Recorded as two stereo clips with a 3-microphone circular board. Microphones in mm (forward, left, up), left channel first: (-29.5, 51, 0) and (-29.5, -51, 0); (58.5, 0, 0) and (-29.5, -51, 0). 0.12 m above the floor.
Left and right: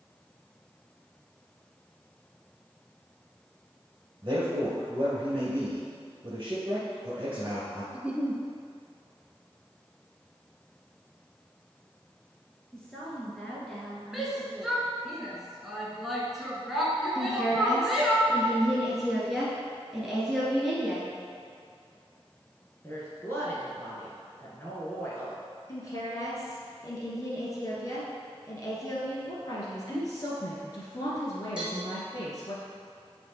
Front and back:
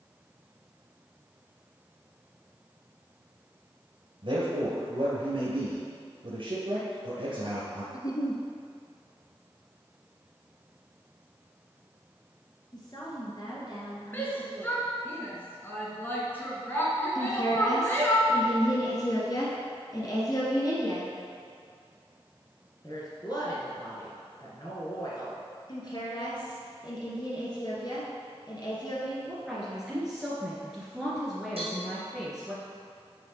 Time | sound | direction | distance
4.2 | a man speaking | 140° right | 2.0 m
7.9 | a giggle | 15° right | 0.9 m
12.7 | a woman speaking | 10° left | 1.5 m
14.1 | a shout | 5° right | 1.5 m
17.1 | a woman speaking | 5° right | 2.0 m
22.8 | a woman speaking | 40° left | 2 m
25.7 | a woman speaking | 50° left | 1.9 m
29.3 | a woman speaking | 125° left | 1.6 m
31.6 | a cowbell | 170° right | 2.5 m